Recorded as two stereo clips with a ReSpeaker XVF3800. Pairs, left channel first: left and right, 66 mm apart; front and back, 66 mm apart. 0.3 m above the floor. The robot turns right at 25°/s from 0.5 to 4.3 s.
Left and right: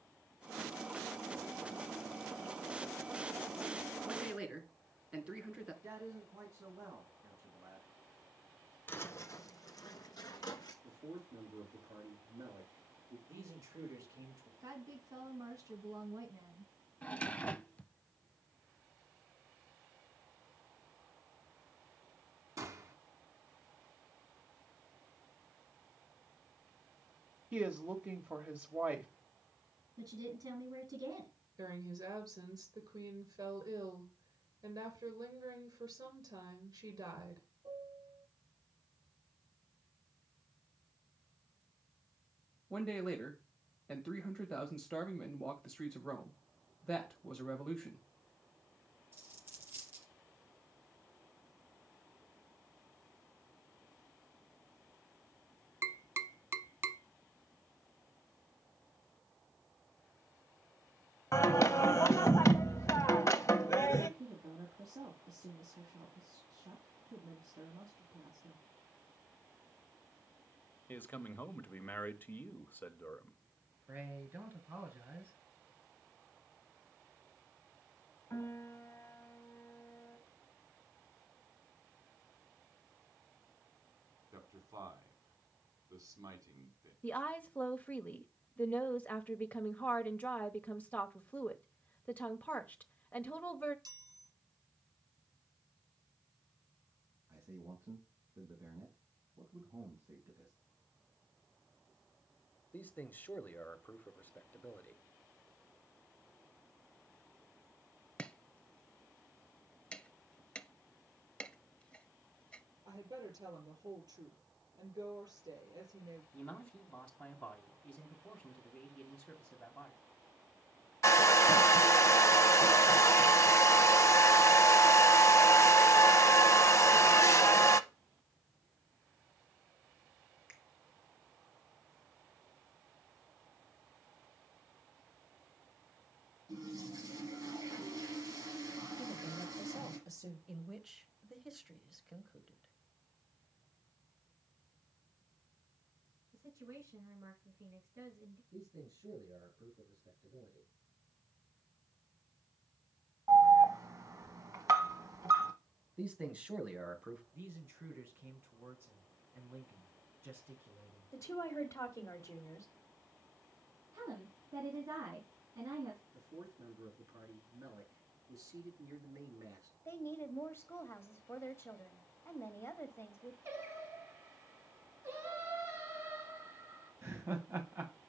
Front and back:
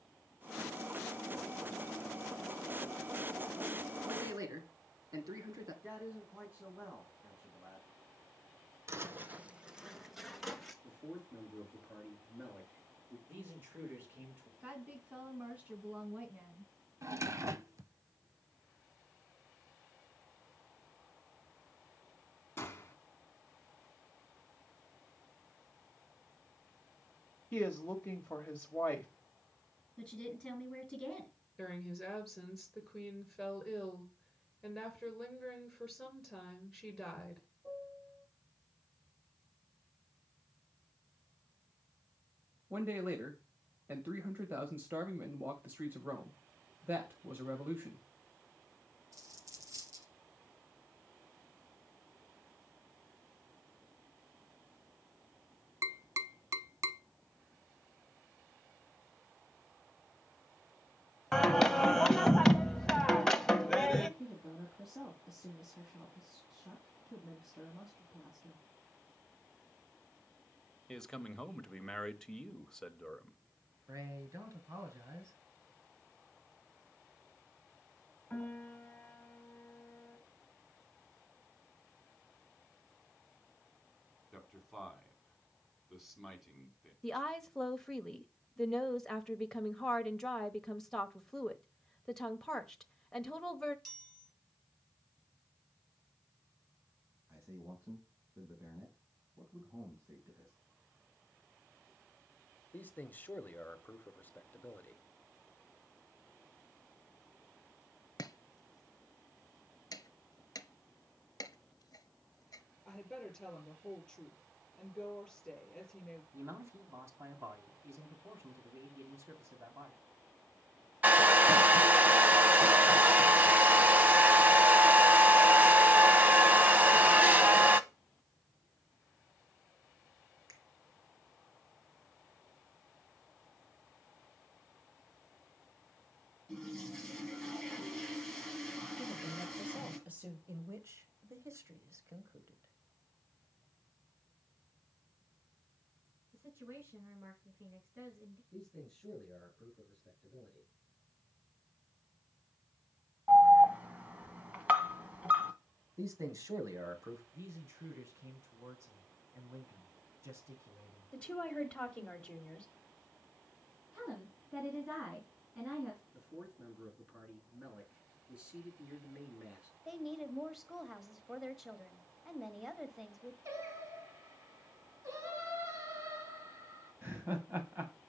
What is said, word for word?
One day later, and three hundred... That isn't quite so well, answered the lad. The fourth member of the party, Melick. These intruders came to... That big fella marched your belong white man. He is looking for his wife. But you didn't tell me where to get. During his absence, the queen fell ill, and after lingering for some time, she died. One day later, and three hundred thousand starving men walked the streets of Rome. That was a revolution. Herself, as soon as her shop was shut, to administer a mustard plaster. He is coming home to be married to you, said Durham. Pray, don't apologize. Chapter five. The Smiting Fit. The eyes flow freely. The nose, after becoming hard and dry, becomes stopped with fluid. The tongue parched, and total vert... I say, Watson, said the baronet, what would Holmes say to this? These things surely are a proof of respectability. I had better tell him the whole truth, and go or stay, as he may... The amount of heat lost by a body is in proportion to the radiating surface of that body. In which the history is concluded. The situation, remarked the Phoenix, does indeed... These things surely are a proof of respectability. These things surely are a proof... These intruders came towards him, and Lincoln, gesticulating. The two I heard talking are juniors. Tell him that it is I, and I have... The fourth member of the party, Melick, was seated near the mainmast. They needed more schoolhouses for their children, and many other things would...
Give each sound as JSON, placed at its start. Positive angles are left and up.
{"t": 4.0, "sound": "a man speaking", "azimuth_deg": -170, "distance_m": 3.5}
{"t": 5.8, "sound": "a man speaking", "azimuth_deg": -120, "distance_m": 3.0}
{"t": 8.9, "sound": "footsteps", "azimuth_deg": 140, "distance_m": 0.6}
{"t": 10.8, "sound": "a man speaking", "azimuth_deg": -105, "distance_m": 5.5}
{"t": 13.3, "sound": "a man speaking", "azimuth_deg": -120, "distance_m": 6.5}
{"t": 14.6, "sound": "a woman speaking", "azimuth_deg": -115, "distance_m": 2.5}
{"t": 17.0, "sound": "a drawer", "azimuth_deg": 155, "distance_m": 0.7}
{"t": 22.6, "sound": "a gunshot", "azimuth_deg": -50, "distance_m": 1.0}
{"t": 27.5, "sound": "a woman speaking", "azimuth_deg": -50, "distance_m": 1.1}
{"t": 30.0, "sound": "a woman speaking", "azimuth_deg": -80, "distance_m": 5.5}
{"t": 31.6, "sound": "a woman speaking", "azimuth_deg": -90, "distance_m": 5.0}
{"t": 37.6, "sound": "a piano", "azimuth_deg": -110, "distance_m": 6.0}
{"t": 42.7, "sound": "a man speaking", "azimuth_deg": 160, "distance_m": 1.8}
{"t": 49.1, "sound": "a dropped coin", "azimuth_deg": -145, "distance_m": 3.0}
{"t": 55.8, "sound": "tapping", "azimuth_deg": -145, "distance_m": 1.0}
{"t": 61.3, "sound": "singing", "azimuth_deg": 85, "distance_m": 0.9}
{"t": 64.2, "sound": "a woman speaking", "azimuth_deg": -95, "distance_m": 2.5}
{"t": 70.9, "sound": "a man speaking", "azimuth_deg": 75, "distance_m": 1.0}
{"t": 73.9, "sound": "a man speaking", "azimuth_deg": -145, "distance_m": 4.5}
{"t": 78.3, "sound": "a piano", "azimuth_deg": 65, "distance_m": 2.0}
{"t": 84.3, "sound": "a man speaking", "azimuth_deg": -90, "distance_m": 3.0}
{"t": 87.0, "sound": "a woman speaking", "azimuth_deg": 75, "distance_m": 0.9}
{"t": 93.8, "sound": "a chime", "azimuth_deg": -90, "distance_m": 6.0}
{"t": 97.3, "sound": "a man speaking", "azimuth_deg": -125, "distance_m": 3.0}
{"t": 102.7, "sound": "a man speaking", "azimuth_deg": 45, "distance_m": 1.1}
{"t": 108.2, "sound": "chopping", "azimuth_deg": 15, "distance_m": 0.9}
{"t": 112.8, "sound": "a woman speaking", "azimuth_deg": -80, "distance_m": 7.0}
{"t": 116.3, "sound": "a man speaking", "azimuth_deg": 160, "distance_m": 2.5}
{"t": 121.0, "sound": "a hair dryer", "azimuth_deg": 120, "distance_m": 0.7}
{"t": 130.5, "sound": "a finger snap", "azimuth_deg": -165, "distance_m": 3.0}
{"t": 136.5, "sound": "a toilet flushing", "azimuth_deg": -85, "distance_m": 5.5}
{"t": 139.0, "sound": "a woman speaking", "azimuth_deg": -115, "distance_m": 8.0}
{"t": 140.5, "sound": "a woman speaking", "azimuth_deg": -175, "distance_m": 1.4}
{"t": 146.3, "sound": "a woman speaking", "azimuth_deg": -125, "distance_m": 5.0}
{"t": 148.5, "sound": "a man speaking", "azimuth_deg": -85, "distance_m": 5.5}
{"t": 153.3, "sound": "an alarm", "azimuth_deg": -115, "distance_m": 1.5}
{"t": 156.0, "sound": "a man speaking", "azimuth_deg": -160, "distance_m": 2.5}
{"t": 157.3, "sound": "a man speaking", "azimuth_deg": -140, "distance_m": 3.5}
{"t": 161.1, "sound": "a woman speaking", "azimuth_deg": 70, "distance_m": 1.7}
{"t": 163.9, "sound": "a woman speaking", "azimuth_deg": -105, "distance_m": 4.0}
{"t": 166.1, "sound": "a man speaking", "azimuth_deg": -105, "distance_m": 4.5}
{"t": 169.8, "sound": "a woman speaking", "azimuth_deg": 100, "distance_m": 1.6}
{"t": 173.4, "sound": "singing", "azimuth_deg": -140, "distance_m": 2.5}
{"t": 177.0, "sound": "laughter", "azimuth_deg": -130, "distance_m": 1.7}